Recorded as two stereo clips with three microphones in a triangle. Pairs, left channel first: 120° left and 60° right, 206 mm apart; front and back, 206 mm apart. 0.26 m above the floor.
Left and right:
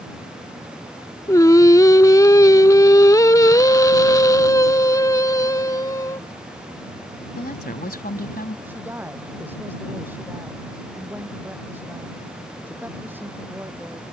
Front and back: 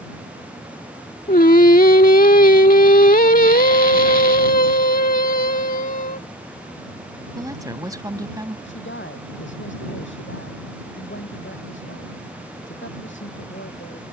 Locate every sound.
1.3 s singing: 50° left
7.3 s a woman speaking: 115° left
8.7 s a woman speaking: 20° left